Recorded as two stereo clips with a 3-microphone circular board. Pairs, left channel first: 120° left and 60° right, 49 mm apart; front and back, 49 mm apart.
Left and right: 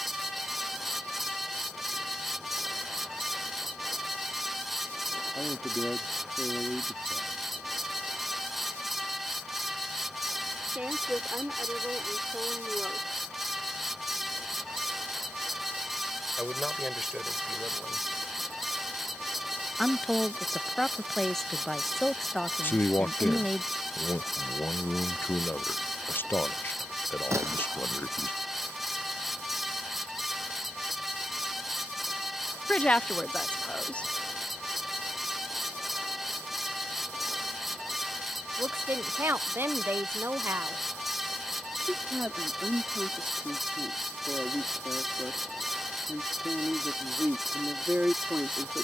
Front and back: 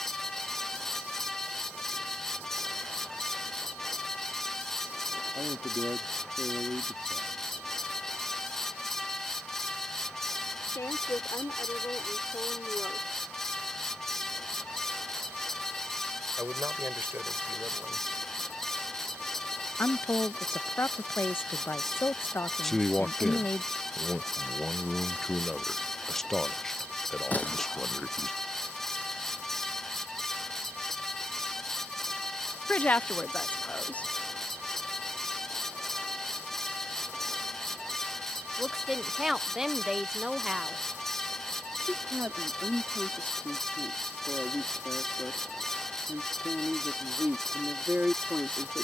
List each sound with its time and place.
5.3 s a man speaking: 170° right
10.8 s a woman speaking: straight ahead
16.4 s a man speaking: 140° right
19.8 s a woman speaking: 35° left
22.6 s a man speaking: 80° left
27.3 s a gunshot: 55° right
32.7 s a woman speaking: 55° left
38.6 s a woman speaking: 100° right
41.8 s a woman speaking: 125° right